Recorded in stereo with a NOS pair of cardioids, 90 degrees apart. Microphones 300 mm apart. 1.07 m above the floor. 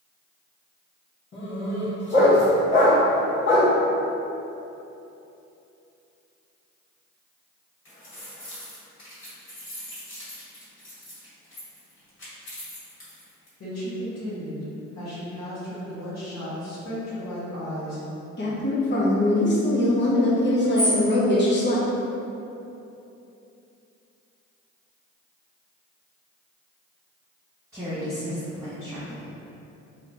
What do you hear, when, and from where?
1.3 s a dog barking: 40° left, 1.5 m
7.8 s keys jangling: 40° left, 1.9 m
13.6 s a woman speaking: 60° left, 1.4 m
18.4 s a woman speaking: 40° left, 1.0 m
20.8 s a bird: 25° left, 1.4 m
27.7 s a woman speaking: straight ahead, 1.7 m